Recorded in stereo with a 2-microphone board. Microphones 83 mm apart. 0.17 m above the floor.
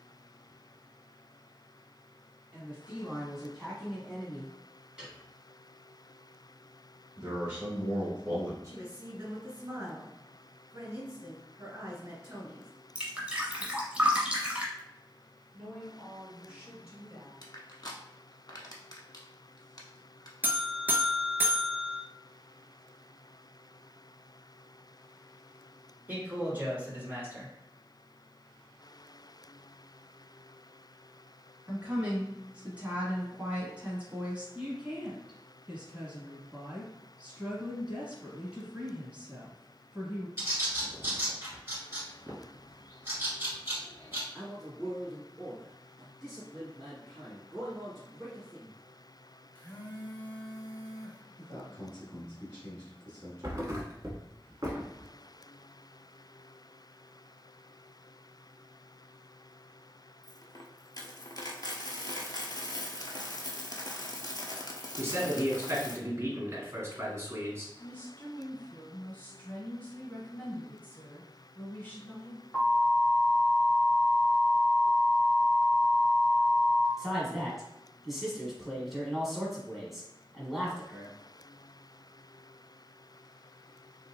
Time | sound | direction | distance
2.5 | a woman speaking | 20° right (ahead or behind) | 1.4 m
5.0 | a piano | 10° right (ahead or behind) | 1.7 m
7.2 | a man speaking | 25° right (ahead or behind) | 1.4 m
8.6 | a woman speaking | 40° right (ahead or behind) | 1.5 m
12.9 | dripping | 15° right (ahead or behind) | 1.0 m
15.5 | a woman speaking | 10° right (ahead or behind) | 2.0 m
17.4 | crushing | 50° left (ahead or behind) | 0.7 m
20.4 | a buzzer | 25° right (ahead or behind) | 0.6 m
26.1 | a man speaking | 20° right (ahead or behind) | 1.5 m
31.7 | a woman speaking | 15° right (ahead or behind) | 1.0 m
34.5 | a woman speaking | 15° right (ahead or behind) | 1.2 m
40.4 | a bird | 25° right (ahead or behind) | 1.7 m
44.3 | a man speaking | centre (ahead or behind) | 1.6 m
49.5 | a phone buzzing | 25° left (ahead or behind) | 0.8 m
51.4 | a man speaking | 25° left (ahead or behind) | 1.2 m
53.4 | a thud | 45° right (ahead or behind) | 0.8 m
60.2 | a dropped coin | 50° left (ahead or behind) | 0.5 m
65.0 | a man speaking | 30° right (ahead or behind) | 2.0 m
67.8 | a woman speaking | 20° left (ahead or behind) | 1.6 m
72.5 | an alarm | 25° left (ahead or behind) | 1.5 m
77.0 | a man speaking | centre (ahead or behind) | 1.0 m